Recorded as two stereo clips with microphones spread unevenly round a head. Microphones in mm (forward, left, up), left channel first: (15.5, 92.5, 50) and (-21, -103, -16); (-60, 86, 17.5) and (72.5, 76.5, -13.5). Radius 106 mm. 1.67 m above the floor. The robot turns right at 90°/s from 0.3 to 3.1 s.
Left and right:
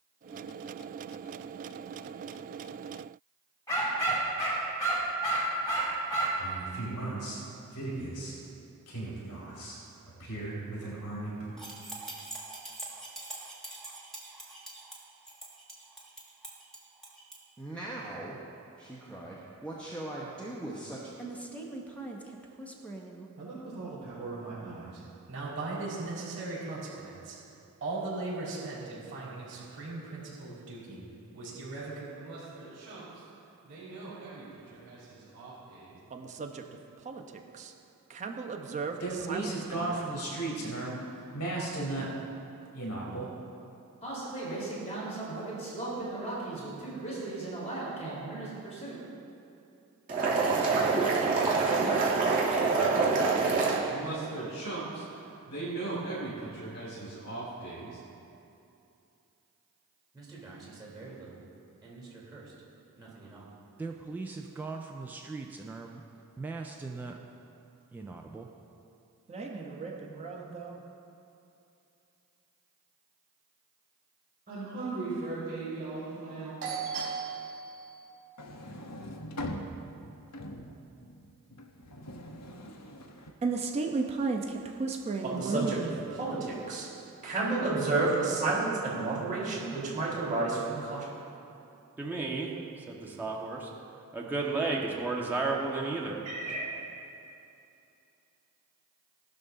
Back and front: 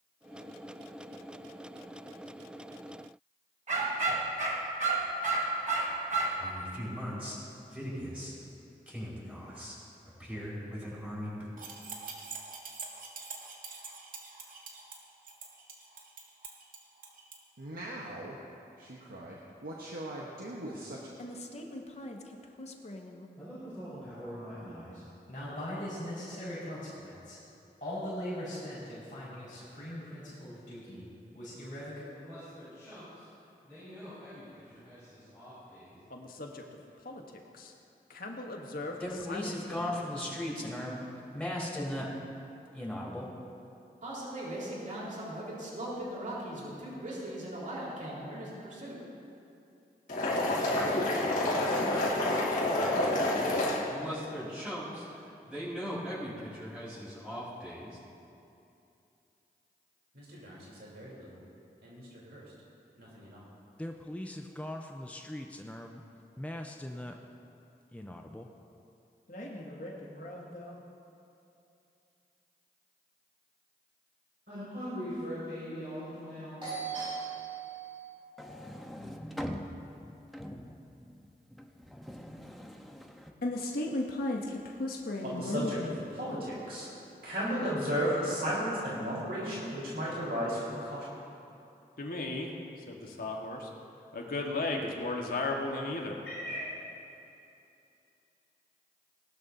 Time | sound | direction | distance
3.7 | a dog barking | 20° left | 2.5 m
6.4 | a man speaking | 75° left | 5 m
11.6 | cutlery clinking | 5° left | 1.7 m
17.6 | a man speaking | straight ahead | 1.1 m
21.2 | a woman speaking | 155° left | 1.4 m
23.4 | a man speaking | 90° right | 5 m
25.3 | a man speaking | 130° right | 5 m
32.1 | a man speaking | 100° right | 4 m
36.1 | a man speaking | 160° right | 1.0 m
39.0 | a man speaking | 95° left | 4 m
44.0 | a man speaking | 20° left | 4 m
50.1 | boiling | 155° right | 3 m
53.9 | a man speaking | 80° left | 5 m
60.1 | a man speaking | 25° right | 3.5 m
63.8 | a man speaking | 145° left | 0.6 m
69.3 | a man speaking | 165° right | 1.9 m
74.5 | a woman speaking | 50° right | 5 m
76.6 | a doorbell | 70° right | 4.5 m
78.4 | a sliding door | 85° left | 1.0 m
83.4 | a woman speaking | 160° right | 0.7 m
85.2 | a man speaking | 45° right | 4 m
92.0 | a man speaking | straight behind | 1.4 m
96.2 | a cat meowing | 105° right | 3.5 m